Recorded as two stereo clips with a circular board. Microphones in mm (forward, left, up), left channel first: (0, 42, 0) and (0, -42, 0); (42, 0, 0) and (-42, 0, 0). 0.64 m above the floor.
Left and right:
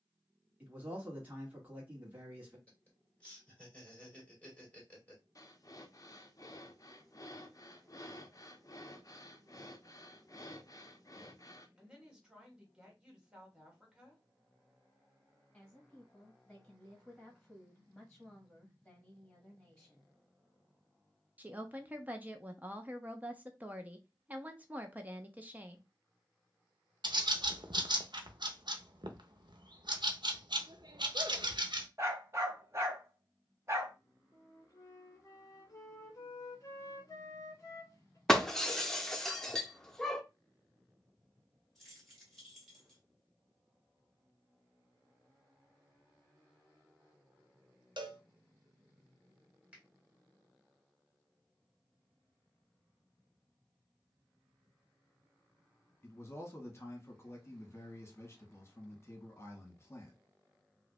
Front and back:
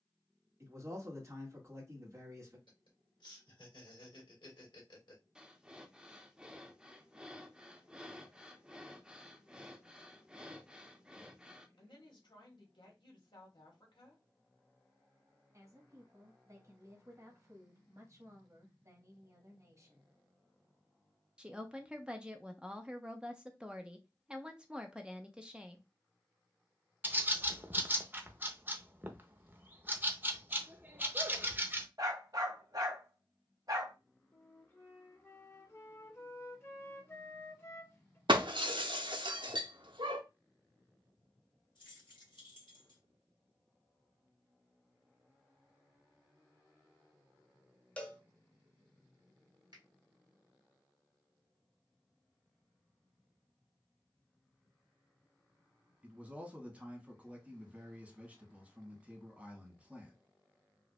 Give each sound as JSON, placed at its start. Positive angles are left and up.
{"t": 0.6, "sound": "a man speaking", "azimuth_deg": -145, "distance_m": 1.5}
{"t": 2.7, "sound": "laughter", "azimuth_deg": 20, "distance_m": 2.5}
{"t": 5.3, "sound": "breathing", "azimuth_deg": 100, "distance_m": 0.6}
{"t": 11.8, "sound": "a woman speaking", "azimuth_deg": -10, "distance_m": 1.7}
{"t": 15.5, "sound": "a woman speaking", "azimuth_deg": 170, "distance_m": 1.4}
{"t": 21.4, "sound": "a woman speaking", "azimuth_deg": -120, "distance_m": 0.6}
{"t": 27.0, "sound": "a bird", "azimuth_deg": -115, "distance_m": 0.6}
{"t": 32.0, "sound": "a dog barking", "azimuth_deg": -145, "distance_m": 1.1}
{"t": 34.3, "sound": "a flute", "azimuth_deg": 50, "distance_m": 0.9}
{"t": 38.3, "sound": "breaking glass", "azimuth_deg": 175, "distance_m": 0.6}
{"t": 41.8, "sound": "keys jangling", "azimuth_deg": 5, "distance_m": 1.7}
{"t": 48.0, "sound": "a cowbell", "azimuth_deg": -75, "distance_m": 0.8}
{"t": 49.7, "sound": "a finger snap", "azimuth_deg": -160, "distance_m": 1.8}
{"t": 56.0, "sound": "a man speaking", "azimuth_deg": 115, "distance_m": 1.1}